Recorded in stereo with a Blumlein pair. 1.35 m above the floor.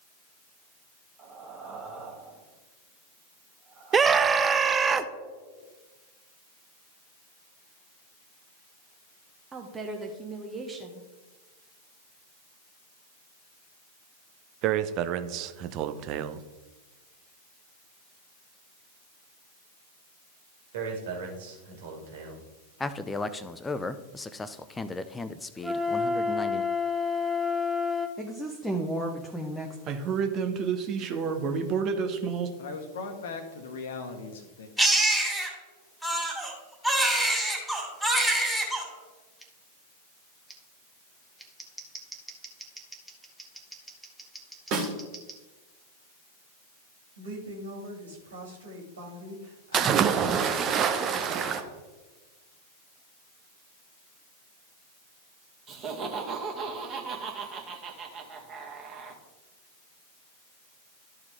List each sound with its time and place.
1.2 s breathing: 30° right, 2.0 m
3.9 s a scream: 20° right, 0.7 m
9.5 s a woman speaking: 15° right, 1.4 m
14.6 s a man speaking: 40° right, 0.7 m
20.7 s a man speaking: 55° right, 2.5 m
22.8 s a man speaking: 10° left, 0.6 m
25.6 s a flute: 5° right, 0.7 m
28.2 s a woman speaking: straight ahead, 1.0 m
29.9 s a man speaking: 35° right, 1.2 m
32.6 s a man speaking: 60° left, 1.4 m
34.8 s a baby crying: 5° right, 3 m
39.4 s scissors: 5° right, 1.4 m
44.7 s a snare drum: 40° right, 2.5 m
47.2 s a woman speaking: 70° right, 2.5 m
49.7 s a splash: 30° right, 0.8 m
55.7 s laughter: 30° right, 1.9 m